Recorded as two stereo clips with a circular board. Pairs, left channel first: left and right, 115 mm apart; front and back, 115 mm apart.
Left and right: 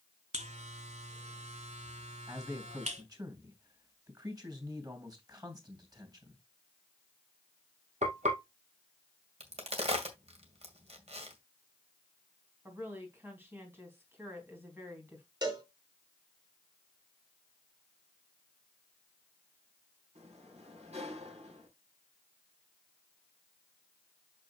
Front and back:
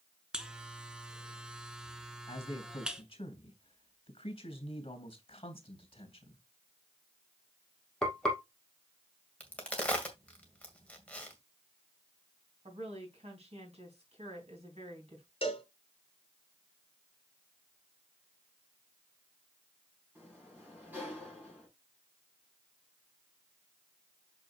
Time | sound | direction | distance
0.3 | a buzzer | 95° right | 1.0 m
2.3 | a man speaking | 35° right | 3 m
8.0 | frying | 85° right | 3 m
9.4 | a crack | 75° right | 2 m
12.7 | a woman speaking | 160° right | 3.5 m
15.4 | a cowbell | 40° right | 2 m
20.1 | a sliding door | 105° right | 4.5 m